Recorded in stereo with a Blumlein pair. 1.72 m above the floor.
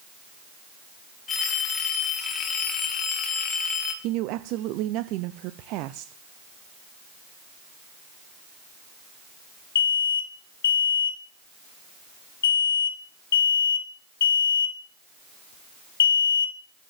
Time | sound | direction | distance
1.3 | a phone ringing | 25° left | 2 m
4.0 | a woman speaking | 40° right | 0.7 m
9.8 | an alarm | 65° left | 1.5 m